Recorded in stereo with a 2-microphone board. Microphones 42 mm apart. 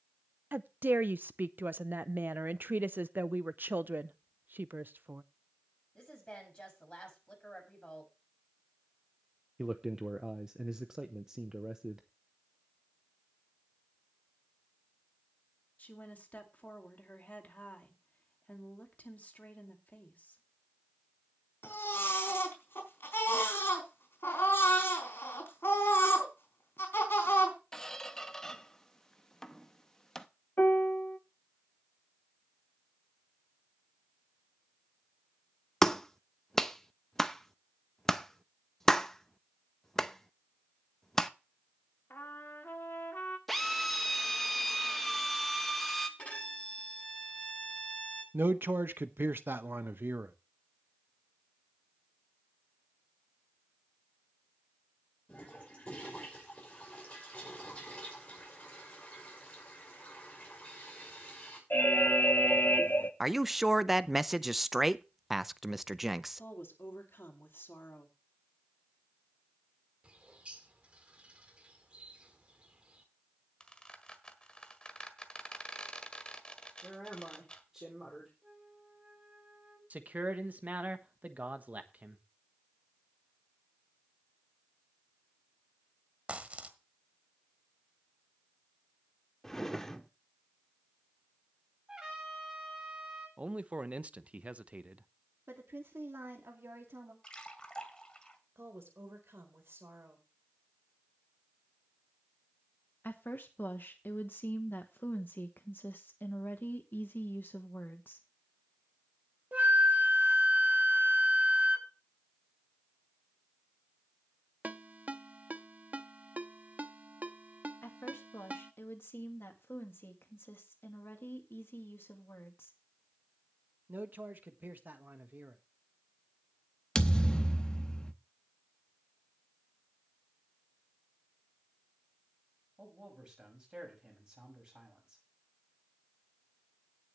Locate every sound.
0.5 s a woman speaking: 55° right (ahead or behind), 0.5 m
6.0 s a woman speaking: 25° left (ahead or behind), 7 m
9.6 s a man speaking: 15° right (ahead or behind), 0.7 m
15.8 s a woman speaking: 45° left (ahead or behind), 2.5 m
21.6 s a baby crying: 75° left (ahead or behind), 4 m
27.7 s a squeak: 15° left (ahead or behind), 0.7 m
30.6 s a piano: 50° left (ahead or behind), 1.0 m
35.8 s a clap: 10° left (ahead or behind), 0.6 m
42.1 s a trumpet: 70° left (ahead or behind), 1.6 m
43.5 s a drill: 5° left (ahead or behind), 1.7 m
46.2 s a violin: 35° left (ahead or behind), 6.5 m
48.3 s a man speaking: 65° right (ahead or behind), 0.7 m
55.3 s a toilet flushing: 35° left (ahead or behind), 5.5 m
61.7 s an alarm: 55° left (ahead or behind), 1.0 m
63.2 s a man speaking: 5° right (ahead or behind), 0.5 m
66.4 s a woman speaking: 75° left (ahead or behind), 2.5 m
70.0 s a bird: 35° right (ahead or behind), 2.0 m
73.6 s a squeak: 25° left (ahead or behind), 1.4 m
76.8 s a woman speaking: 5° right (ahead or behind), 4 m
78.4 s a flute: 25° right (ahead or behind), 2 m
79.9 s a man speaking: 45° right (ahead or behind), 1.2 m
86.3 s a dropped coin: 35° right (ahead or behind), 1.4 m
89.4 s a drawer: 10° left (ahead or behind), 0.8 m
91.9 s a trumpet: 25° right (ahead or behind), 7 m
93.4 s a man speaking: 35° right (ahead or behind), 0.6 m
95.5 s a woman speaking: 80° right, 2.5 m
97.2 s a splash: 25° left (ahead or behind), 2 m
98.5 s a woman speaking: 90° right, 4 m
103.0 s a woman speaking: 55° left (ahead or behind), 1.0 m
109.5 s a flute: 45° right (ahead or behind), 1.6 m
114.6 s a ringtone: 40° right (ahead or behind), 0.7 m
117.8 s a woman speaking: 75° left (ahead or behind), 2 m
123.9 s a man speaking: 50° right (ahead or behind), 1.4 m
127.0 s a thud: 20° left (ahead or behind), 0.8 m
132.8 s a man speaking: 25° right (ahead or behind), 6.5 m